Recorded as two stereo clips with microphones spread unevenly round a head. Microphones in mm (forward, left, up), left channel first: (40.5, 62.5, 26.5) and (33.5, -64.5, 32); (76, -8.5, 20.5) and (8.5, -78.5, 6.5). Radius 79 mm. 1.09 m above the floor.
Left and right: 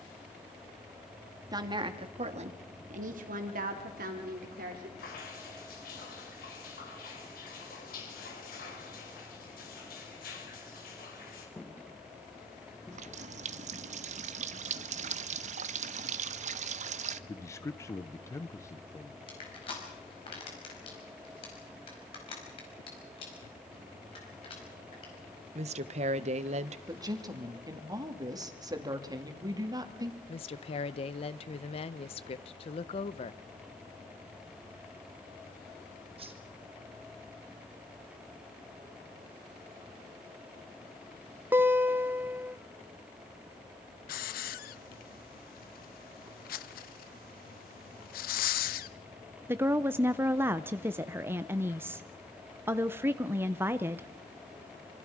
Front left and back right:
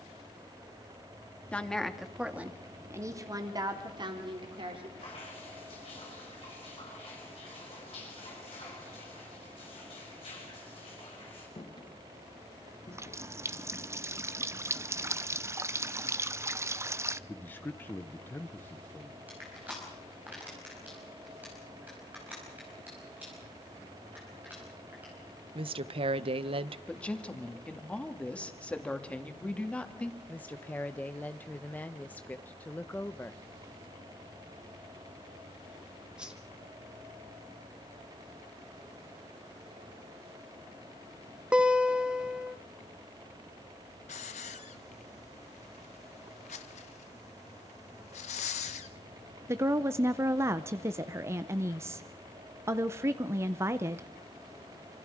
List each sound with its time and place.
1.5 s a woman speaking: 30° right, 2 m; by 4.9 s 105° right, 3.5 m
5.0 s dripping: 105° left, 4.5 m
11.6 s footsteps: 15° left, 2.5 m; by 13.2 s 10° left, 4 m
12.9 s a running tap: 70° right, 0.7 m
17.3 s a man speaking: 110° left, 0.8 m
19.3 s crushing: 145° left, 4.5 m
25.6 s a woman speaking: 130° right, 0.7 m
26.9 s a woman speaking: 35° right, 2.5 m
30.3 s a woman speaking: 125° left, 0.7 m
36.2 s a whoosh: 50° right, 3 m
41.5 s a guitar: 50° right, 0.7 m
44.1 s a hiss: 90° left, 0.8 m
49.5 s a woman speaking: 160° right, 0.6 m